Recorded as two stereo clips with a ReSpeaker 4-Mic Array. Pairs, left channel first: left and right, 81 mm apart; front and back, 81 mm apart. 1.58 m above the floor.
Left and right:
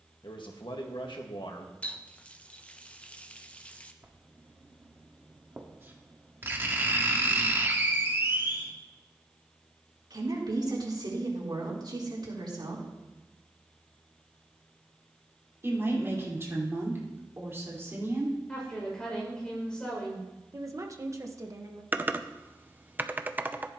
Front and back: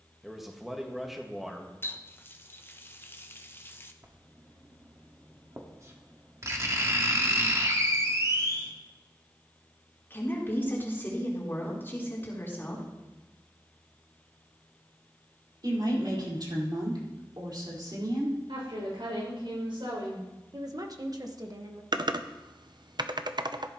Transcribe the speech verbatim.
There was a flooding rush of water. Can there be such a city in the world? She said to herself. He might make him turn monk or Socinian. After the cutting came the sewing. He was much interested in it.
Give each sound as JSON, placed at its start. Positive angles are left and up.
{"t": 0.2, "sound": "a man speaking", "azimuth_deg": 90, "distance_m": 1.7}
{"t": 1.8, "sound": "a running tap", "azimuth_deg": 30, "distance_m": 0.7}
{"t": 4.0, "sound": "writing", "azimuth_deg": -140, "distance_m": 1.5}
{"t": 10.1, "sound": "a woman speaking", "azimuth_deg": -65, "distance_m": 4.0}
{"t": 15.6, "sound": "a woman speaking", "azimuth_deg": -150, "distance_m": 4.5}
{"t": 18.5, "sound": "a woman speaking", "azimuth_deg": 170, "distance_m": 6.5}
{"t": 20.5, "sound": "a woman speaking", "azimuth_deg": -140, "distance_m": 1.4}
{"t": 21.9, "sound": "typing on a keyboard", "azimuth_deg": -155, "distance_m": 0.6}